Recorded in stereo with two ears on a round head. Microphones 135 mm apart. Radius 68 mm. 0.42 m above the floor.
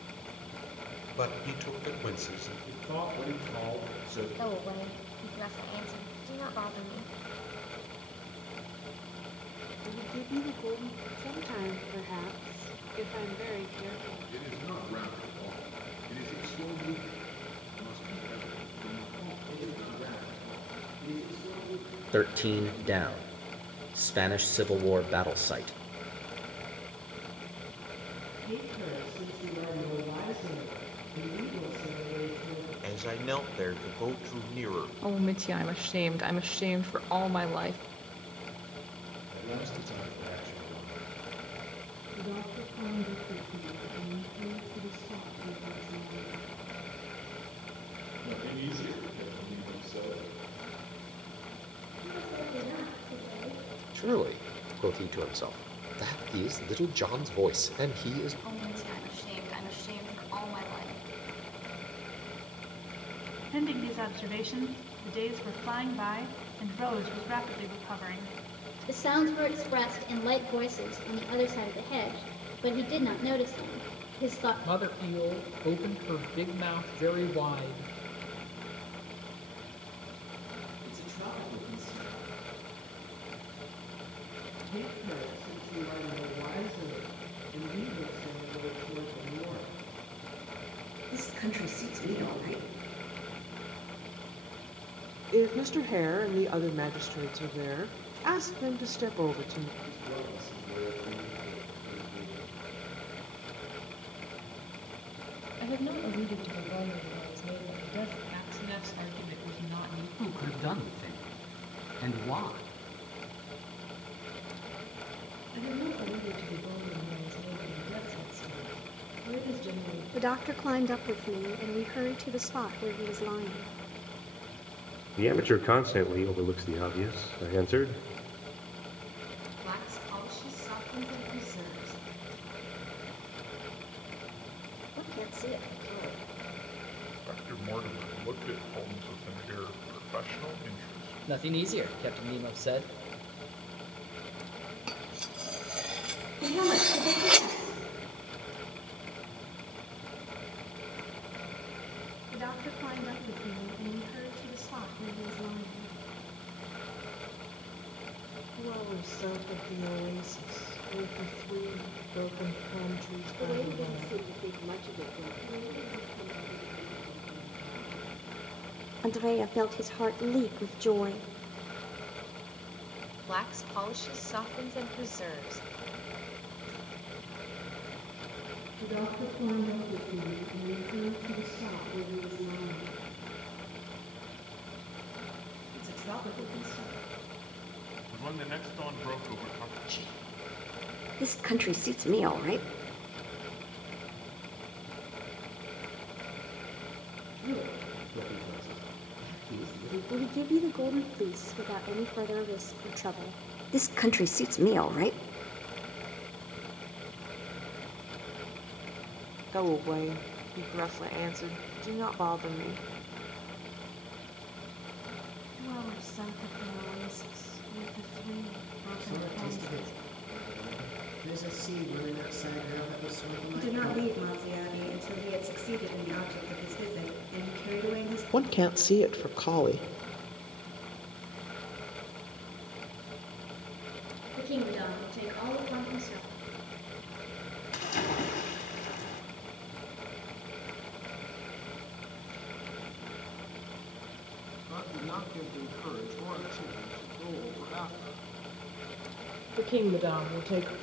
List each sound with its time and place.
1.2 s a man speaking: 45° left (ahead or behind), 2 m
2.7 s a man speaking: 20° right (ahead or behind), 6 m
4.4 s a woman speaking: 30° left (ahead or behind), 2 m
9.8 s a woman speaking: 20° left (ahead or behind), 0.9 m
11.2 s a woman speaking: 10° right (ahead or behind), 1.6 m
14.3 s a man speaking: 15° left (ahead or behind), 5.5 m
19.5 s a man speaking: 65° right (ahead or behind), 6 m
22.1 s a man speaking: 15° right (ahead or behind), 1.0 m
28.4 s a woman speaking: 60° right (ahead or behind), 6 m
32.8 s a man speaking: 5° right (ahead or behind), 1.3 m
35.0 s a woman speaking: 5° right (ahead or behind), 0.9 m
39.3 s a man speaking: 45° right (ahead or behind), 9 m
42.1 s a woman speaking: 50° right (ahead or behind), 4.5 m
48.2 s a man speaking: 65° right (ahead or behind), 8 m
52.0 s a woman speaking: 70° right (ahead or behind), 8 m
54.0 s a man speaking: 30° right (ahead or behind), 0.9 m
58.4 s a woman speaking: 5° left (ahead or behind), 4.5 m
63.5 s a woman speaking: 10° right (ahead or behind), 3 m
68.9 s a woman speaking: 35° left (ahead or behind), 1.5 m
74.6 s a woman speaking: 40° left (ahead or behind), 1.6 m
80.8 s a man speaking: 50° right (ahead or behind), 6 m
84.6 s a woman speaking: 15° right (ahead or behind), 5 m
91.1 s a woman speaking: 80° right, 9 m
95.3 s a woman speaking: 25° right (ahead or behind), 1.0 m
99.8 s a man speaking: 60° right (ahead or behind), 8.5 m
105.6 s a woman speaking: 40° left (ahead or behind), 2.0 m
108.3 s a woman speaking: 45° right (ahead or behind), 3 m
110.2 s a man speaking: 20° left (ahead or behind), 2.5 m
115.5 s a woman speaking: 45° right (ahead or behind), 7 m
120.1 s a woman speaking: 5° right (ahead or behind), 0.8 m
125.2 s a man speaking: 15° left (ahead or behind), 0.9 m
129.6 s a woman speaking: 25° right (ahead or behind), 5 m
135.0 s a woman speaking: 50° left (ahead or behind), 1.4 m
137.3 s a man speaking: 5° left (ahead or behind), 1.6 m
141.3 s a man speaking: 45° right (ahead or behind), 1.3 m
144.9 s cutlery clinking: 5° right (ahead or behind), 1.2 m
146.4 s a woman speaking: 10° right (ahead or behind), 9.5 m
152.3 s a woman speaking: 10° right (ahead or behind), 3.5 m
158.6 s a woman speaking: 45° left (ahead or behind), 1.3 m
163.4 s a woman speaking: 30° right (ahead or behind), 1.3 m
165.4 s a woman speaking: 75° right (ahead or behind), 5.5 m
169.0 s a woman speaking: 5° left (ahead or behind), 0.8 m
173.3 s a woman speaking: 5° left (ahead or behind), 1.4 m
178.8 s a woman speaking: 65° right (ahead or behind), 7 m
185.7 s a man speaking: 20° right (ahead or behind), 8.5 m
188.1 s a man speaking: 5° left (ahead or behind), 2.5 m
189.9 s whispering: 30° left (ahead or behind), 2.5 m
191.2 s a woman speaking: 10° right (ahead or behind), 1.2 m
197.4 s a man speaking: 60° right (ahead or behind), 3.5 m
200.1 s a woman speaking: 20° right (ahead or behind), 0.9 m
203.7 s a woman speaking: 15° left (ahead or behind), 0.8 m
209.5 s a woman speaking: 20° right (ahead or behind), 0.8 m
215.6 s a woman speaking: 5° left (ahead or behind), 3 m
219.0 s a man speaking: 60° right (ahead or behind), 4 m
223.6 s a woman speaking: 75° right (ahead or behind), 5.5 m
228.3 s a woman speaking: 35° left (ahead or behind), 0.9 m
234.4 s a woman speaking: 70° right (ahead or behind), 7 m
237.7 s a splash: 55° left (ahead or behind), 2 m
244.7 s a man speaking: 5° left (ahead or behind), 3 m
249.6 s a woman speaking: 35° right (ahead or behind), 1.5 m